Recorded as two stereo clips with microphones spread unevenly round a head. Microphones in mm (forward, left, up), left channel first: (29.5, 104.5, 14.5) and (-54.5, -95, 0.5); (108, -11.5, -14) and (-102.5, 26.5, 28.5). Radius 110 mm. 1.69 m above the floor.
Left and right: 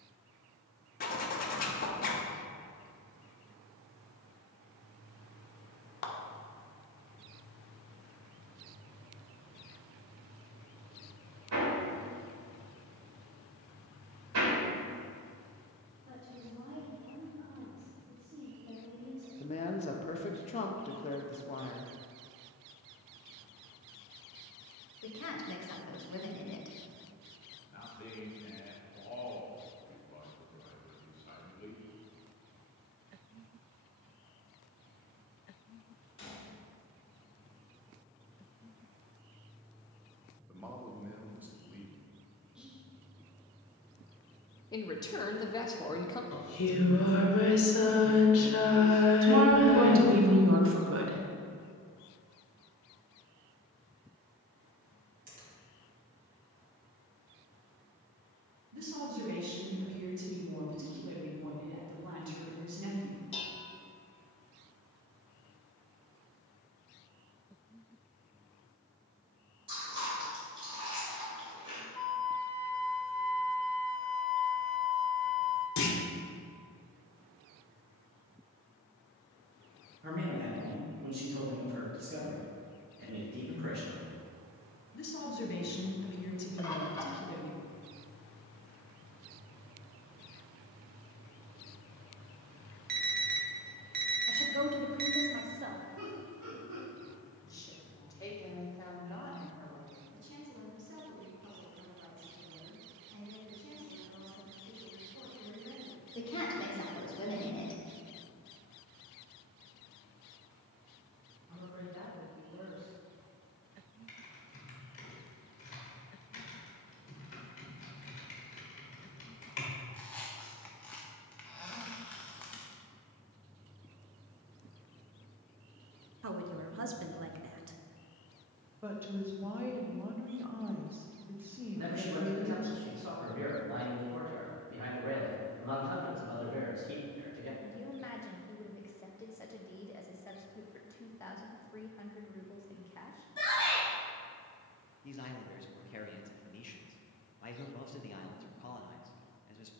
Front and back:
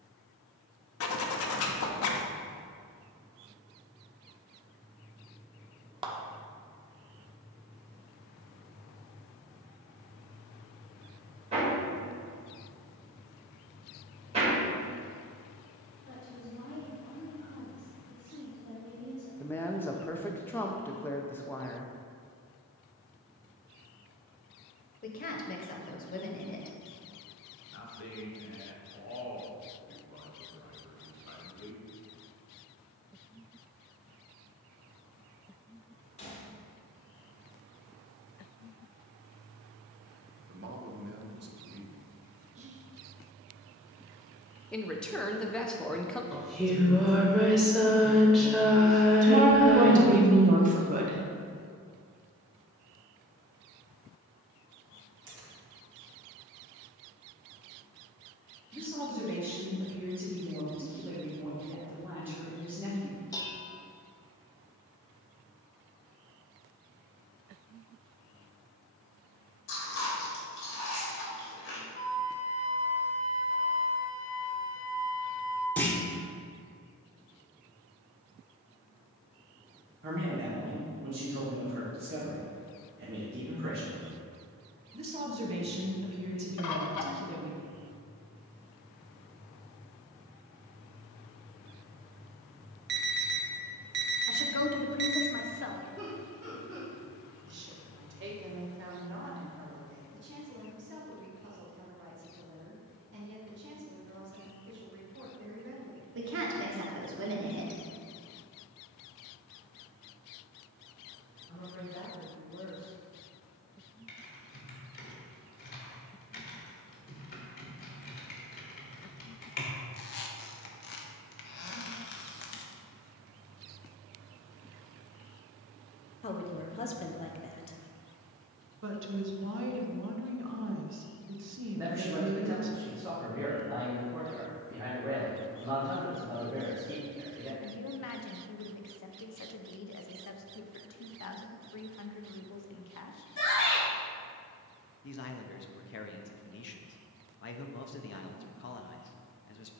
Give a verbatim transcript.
The man's a perfect trump, declared the squire. We can't mix up those women in it. Nothing at all, replied the driver excitedly. The mob of men was pleased. In return, the Vaxhorn comes. You are my sunshine. Tomorrow you're going to leave New York for good. This observation appeared to be more particularly pointed at the Blanchard and his nephew. Her maid at that point, when she told him of her discovery, had made a deep impression on him. This observation appeared to be more particularly. I should go to the princess myself. The ship well taken and found not in her way. The Chancellor himself would be puzzled how to write such a letter, and yet the Chancellor draws that official report very readily. We can't mix up those women in it. I'm afraid that would be worse. How would your husband like that? But to his wide, wandering eyes, it seemed Never she went to the temple, she saw her mirror lying in the courtyard, behind the railing, among hundreds of other mirrors heaped there together. Can you imagine he would have accepted such a deed as a substitute for two thousand three hundred rubles in cash? Stop it! These islanders were Carians and Phoenicians, by whom most of the islands were colonized, as was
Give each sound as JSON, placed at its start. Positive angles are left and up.
{"t": 1.0, "sound": "a zipper", "azimuth_deg": 15, "distance_m": 0.8}
{"t": 6.0, "sound": "a clap", "azimuth_deg": 105, "distance_m": 0.9}
{"t": 11.5, "sound": "hammering", "azimuth_deg": -130, "distance_m": 2.5}
{"t": 16.1, "sound": "a woman speaking", "azimuth_deg": -50, "distance_m": 1.6}
{"t": 19.4, "sound": "a man speaking", "azimuth_deg": 85, "distance_m": 0.6}
{"t": 25.0, "sound": "a woman speaking", "azimuth_deg": 45, "distance_m": 1.0}
{"t": 27.7, "sound": "a man speaking", "azimuth_deg": 10, "distance_m": 1.5}
{"t": 36.2, "sound": "a gunshot", "azimuth_deg": 40, "distance_m": 1.4}
{"t": 40.5, "sound": "a man speaking", "azimuth_deg": 165, "distance_m": 0.9}
{"t": 42.5, "sound": "whispering", "azimuth_deg": 160, "distance_m": 0.6}
{"t": 44.7, "sound": "a man speaking", "azimuth_deg": 100, "distance_m": 0.6}
{"t": 46.3, "sound": "singing", "azimuth_deg": 85, "distance_m": 1.0}
{"t": 49.2, "sound": "a woman speaking", "azimuth_deg": -140, "distance_m": 1.1}
{"t": 55.3, "sound": "a finger snap", "azimuth_deg": -165, "distance_m": 2.5}
{"t": 58.7, "sound": "a woman speaking", "azimuth_deg": -110, "distance_m": 2.0}
{"t": 63.3, "sound": "dishes clattering", "azimuth_deg": 70, "distance_m": 0.7}
{"t": 69.7, "sound": "chewing", "azimuth_deg": -45, "distance_m": 2.5}
{"t": 72.0, "sound": "a flute", "azimuth_deg": 30, "distance_m": 0.8}
{"t": 75.8, "sound": "a clunk", "azimuth_deg": 80, "distance_m": 0.9}
{"t": 80.0, "sound": "a man speaking", "azimuth_deg": -155, "distance_m": 1.5}
{"t": 84.9, "sound": "a woman speaking", "azimuth_deg": 110, "distance_m": 1.4}
{"t": 86.6, "sound": "a bird", "azimuth_deg": -10, "distance_m": 0.7}
{"t": 92.9, "sound": "an alarm", "azimuth_deg": -160, "distance_m": 0.8}
{"t": 94.3, "sound": "a woman speaking", "azimuth_deg": -50, "distance_m": 0.7}
{"t": 96.0, "sound": "laughter", "azimuth_deg": -115, "distance_m": 1.8}
{"t": 97.5, "sound": "a woman speaking", "azimuth_deg": 140, "distance_m": 1.5}
{"t": 100.1, "sound": "a woman speaking", "azimuth_deg": -150, "distance_m": 1.8}
{"t": 106.2, "sound": "a woman speaking", "azimuth_deg": 135, "distance_m": 1.4}
{"t": 111.5, "sound": "a woman speaking", "azimuth_deg": -45, "distance_m": 1.3}
{"t": 114.1, "sound": "typing on a keyboard", "azimuth_deg": 35, "distance_m": 1.3}
{"t": 119.9, "sound": "a squeak", "azimuth_deg": -5, "distance_m": 0.7}
{"t": 126.2, "sound": "a woman speaking", "azimuth_deg": -75, "distance_m": 0.7}
{"t": 128.8, "sound": "a woman speaking", "azimuth_deg": 165, "distance_m": 0.9}
{"t": 131.7, "sound": "a man speaking", "azimuth_deg": -110, "distance_m": 1.8}
{"t": 137.6, "sound": "a woman speaking", "azimuth_deg": -5, "distance_m": 0.7}
{"t": 143.4, "sound": "a shout", "azimuth_deg": -5, "distance_m": 2.5}
{"t": 145.0, "sound": "a man speaking", "azimuth_deg": 25, "distance_m": 0.6}